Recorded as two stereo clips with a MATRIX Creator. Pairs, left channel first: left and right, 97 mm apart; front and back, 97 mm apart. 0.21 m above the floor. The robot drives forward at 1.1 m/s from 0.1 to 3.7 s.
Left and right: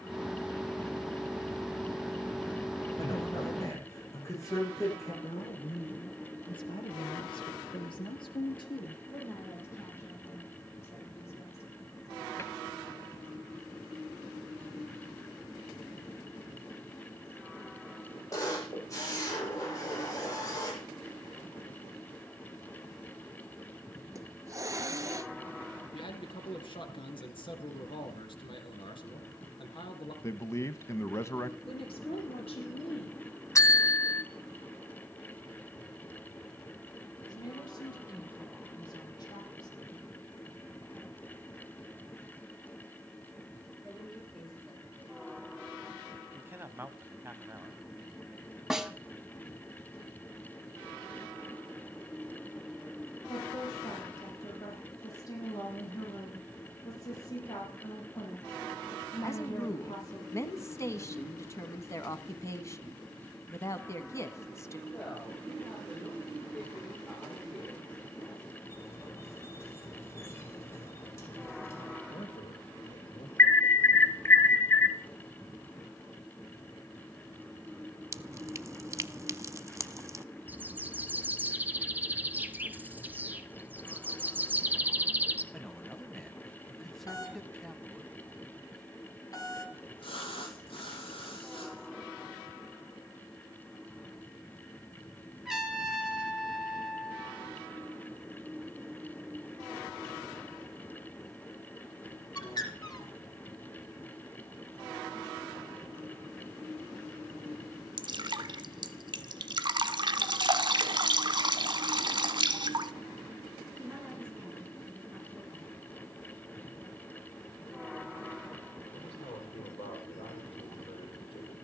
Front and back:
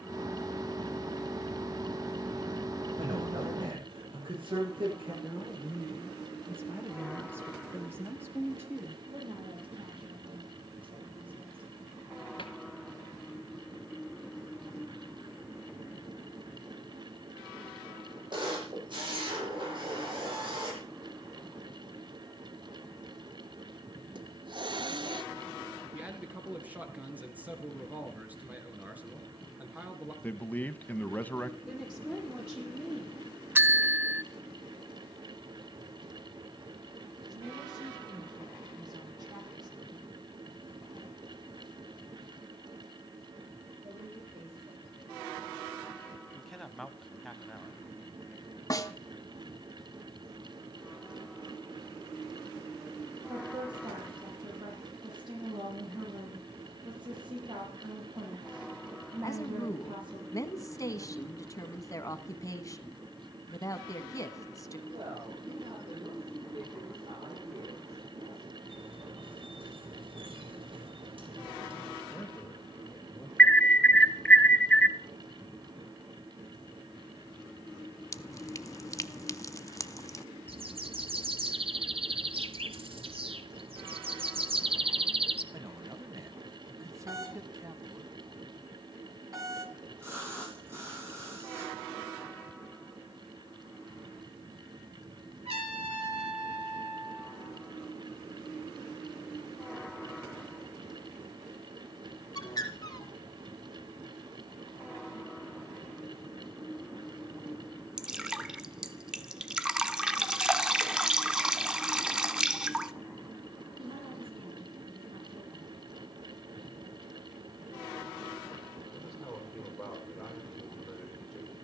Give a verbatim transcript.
I know about that. A conservative couple. In spite of their there was no screen too. Shotguns and several revolvers to my own arsenal, and piled the... They believed in the resurrection. Then explain what you mean. Never seemed to impact his own tracks. You cannot mount half an hour. Her first act after resting alone in her room was to seek out Colonel Plymouth. As a rule, men's station determines their occupation. Without their gifts to...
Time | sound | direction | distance
3.0 | a man speaking | 145° left | 10 m
5.2 | a woman speaking | 115° left | 3.5 m
9.1 | a woman speaking | 155° left | 7 m
12.4 | a cupboard door | 30° left | 1.8 m
18.3 | a camera shutter | 145° left | 9.5 m
24.1 | a hiss | 145° right | 0.6 m
25.9 | a man speaking | 105° left | 3 m
30.2 | a man speaking | 60° left | 1.1 m
31.6 | a woman speaking | 100° left | 9 m
33.5 | a bell | 125° left | 0.9 m
37.2 | a woman speaking | 135° left | 7 m
43.8 | a woman speaking | 175° left | 7 m
46.4 | a man speaking | 80° right | 1.0 m
48.7 | a snare drum | 10° right | 1.3 m
53.3 | a woman speaking | 145° left | 6.5 m
59.2 | a woman speaking | 40° left | 1.6 m
64.9 | a woman speaking | 170° left | 9 m
68.6 | a squeak | 150° left | 4 m
72.0 | a man speaking | 65° left | 3 m
73.4 | an alarm | 65° left | 1.7 m
78.1 | dripping | 40° right | 0.7 m
80.5 | a bird | 160° right | 0.9 m
85.5 | a man speaking | 175° left | 1.2 m
87.1 | a doorbell | 135° left | 4 m
89.8 | a splash | 115° left | 9 m
95.5 | a trumpet | 175° right | 3.5 m
102.3 | a bird | 50° left | 2.5 m
108.0 | dripping | 100° right | 0.8 m
113.8 | a woman speaking | 155° right | 5 m
118.9 | a man speaking | 90° left | 7.5 m